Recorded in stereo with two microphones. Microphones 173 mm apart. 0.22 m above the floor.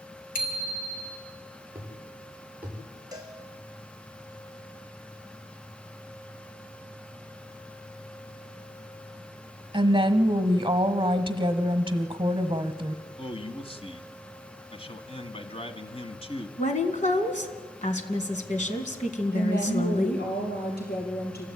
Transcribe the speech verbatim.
And then will we all ride together unto the court of Arthur. Oh, you will see. I shall end by driving him too. Wedding clothes? Asked Missus Fisher, speaking very slowly. And then will we all ride together unto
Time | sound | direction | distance
0.3 | a bicycle bell | 55° left (ahead or behind) | 3 m
1.8 | a thud | 10° right (ahead or behind) | 8 m
3.1 | a cowbell | 25° right (ahead or behind) | 4.5 m
9.7 | a woman speaking | 30° right (ahead or behind) | 1.2 m
13.2 | a man speaking | 35° left (ahead or behind) | 1.5 m
16.6 | a woman speaking | 45° left (ahead or behind) | 2 m
19.3 | a woman speaking | 75° left (ahead or behind) | 4.5 m